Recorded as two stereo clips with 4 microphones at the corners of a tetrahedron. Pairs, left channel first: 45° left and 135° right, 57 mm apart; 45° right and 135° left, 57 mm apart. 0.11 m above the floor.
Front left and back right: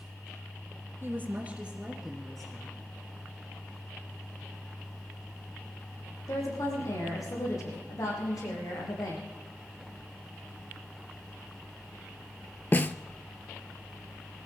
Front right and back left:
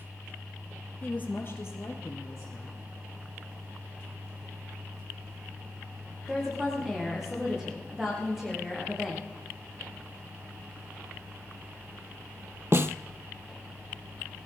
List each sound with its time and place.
1.0 s a woman speaking: 100° right, 2 m; by 2.8 s 35° right, 3 m
6.3 s a woman speaking: 50° left, 7 m
12.7 s a snare drum: 100° left, 0.5 m